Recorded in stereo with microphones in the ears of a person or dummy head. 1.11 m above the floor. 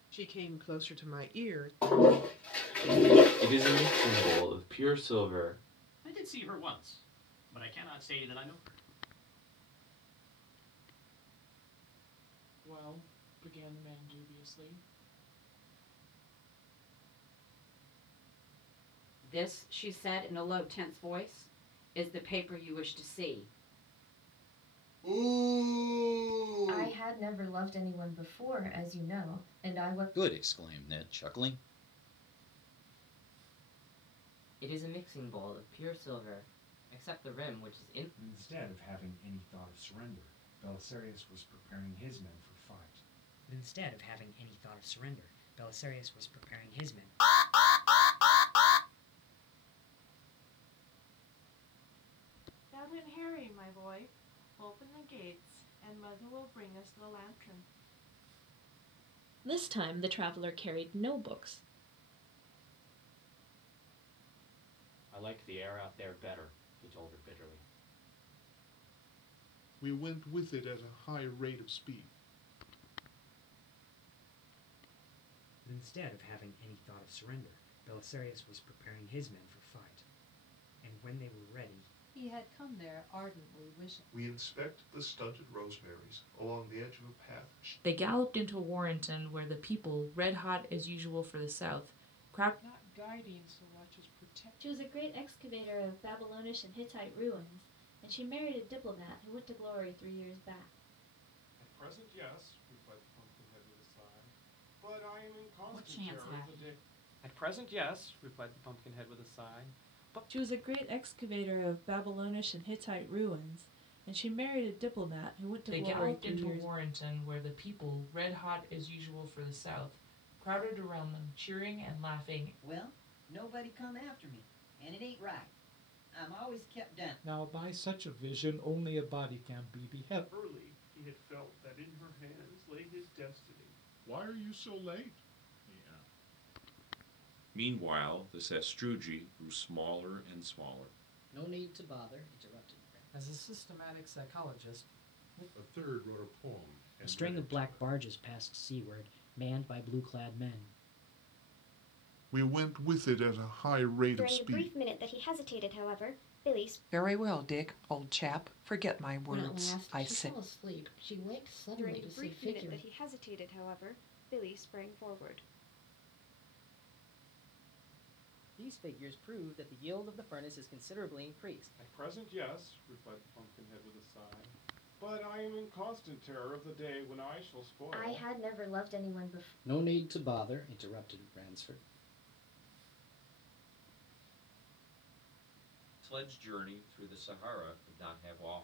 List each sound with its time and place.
0.1 s a woman speaking: 45° left (ahead or behind), 0.9 m; by 1.7 s 55° right (ahead or behind), 0.7 m
1.8 s a toilet flushing: 10° left (ahead or behind), 0.7 m
3.4 s a man speaking: 30° right (ahead or behind), 3 m
6.0 s a man speaking: centre (ahead or behind), 3 m
12.6 s a woman speaking: 30° right (ahead or behind), 2.5 m
19.2 s a woman speaking: 10° left (ahead or behind), 2.5 m
25.0 s a shout: 20° right (ahead or behind), 2 m
26.7 s a woman speaking: 15° right (ahead or behind), 2.5 m
30.1 s a man speaking: 15° left (ahead or behind), 0.6 m
34.6 s a man speaking: 20° left (ahead or behind), 1.5 m
38.2 s a man speaking: 15° left (ahead or behind), 1.4 m
43.5 s a man speaking: 55° left (ahead or behind), 0.8 m
47.2 s an alarm: 75° left (ahead or behind), 0.6 m
52.7 s a woman speaking: 15° left (ahead or behind), 1.8 m
59.5 s a woman speaking: 30° right (ahead or behind), 0.7 m
65.1 s a man speaking: 5° left (ahead or behind), 2.5 m
69.8 s a man speaking: 25° left (ahead or behind), 0.7 m
75.7 s a man speaking: 40° left (ahead or behind), 0.7 m
82.2 s a woman speaking: 5° left (ahead or behind), 2 m
84.1 s a man speaking: 10° right (ahead or behind), 3 m
87.8 s a woman speaking: 10° right (ahead or behind), 0.8 m
92.6 s a woman speaking: 15° left (ahead or behind), 1.9 m
94.6 s a woman speaking: 15° right (ahead or behind), 2 m
101.6 s a man speaking: 20° right (ahead or behind), 2 m
105.7 s a woman speaking: 50° right (ahead or behind), 1.5 m
107.2 s a man speaking: 5° right (ahead or behind), 1.0 m
110.3 s a woman speaking: 25° right (ahead or behind), 0.7 m
115.7 s a woman speaking: 20° right (ahead or behind), 3 m
122.6 s a man speaking: 5° left (ahead or behind), 3.5 m
127.2 s a man speaking: 20° right (ahead or behind), 0.6 m
130.3 s a man speaking: 5° right (ahead or behind), 3 m
134.1 s a man speaking: 5° right (ahead or behind), 0.8 m
137.6 s a man speaking: 55° right (ahead or behind), 0.7 m
141.3 s a man speaking: 5° right (ahead or behind), 1.0 m
143.1 s a man speaking: 75° right (ahead or behind), 1.1 m
145.6 s a man speaking: 50° right (ahead or behind), 1.1 m
147.0 s a man speaking: 35° left (ahead or behind), 0.6 m
152.3 s a man speaking: 85° right, 0.6 m
154.2 s a woman speaking: 35° left (ahead or behind), 0.8 m
156.9 s a woman speaking: centre (ahead or behind), 0.6 m
159.3 s a woman speaking: 25° left (ahead or behind), 1.2 m
161.8 s a woman speaking: 45° left (ahead or behind), 0.6 m
168.6 s a man speaking: 5° right (ahead or behind), 0.6 m
171.8 s a man speaking: 5° left (ahead or behind), 0.9 m
177.9 s a woman speaking: 5° left (ahead or behind), 1.3 m
179.7 s a man speaking: 20° left (ahead or behind), 0.5 m
186.0 s a man speaking: 30° right (ahead or behind), 1.9 m